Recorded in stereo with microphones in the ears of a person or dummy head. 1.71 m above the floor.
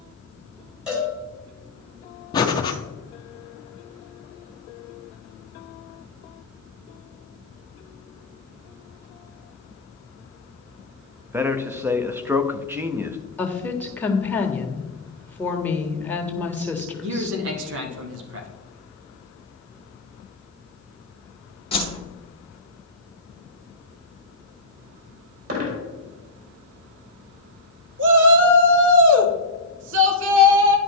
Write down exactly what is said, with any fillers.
Better to say a stroke of genius. A fit companion for me and my sisters. Here's an extract from his preface.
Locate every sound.
0.9 s a cowbell: 10° right (ahead or behind), 3 m
2.3 s breathing: 25° left (ahead or behind), 1.0 m
11.3 s a man speaking: 15° right (ahead or behind), 0.7 m
13.4 s a woman speaking: 10° left (ahead or behind), 1.4 m
17.0 s a man speaking: 80° right, 1.3 m
21.7 s a whoosh: 30° left (ahead or behind), 1.1 m
25.5 s a dropped coin: 50° right (ahead or behind), 3.5 m
28.0 s a shout: 70° right (ahead or behind), 1.7 m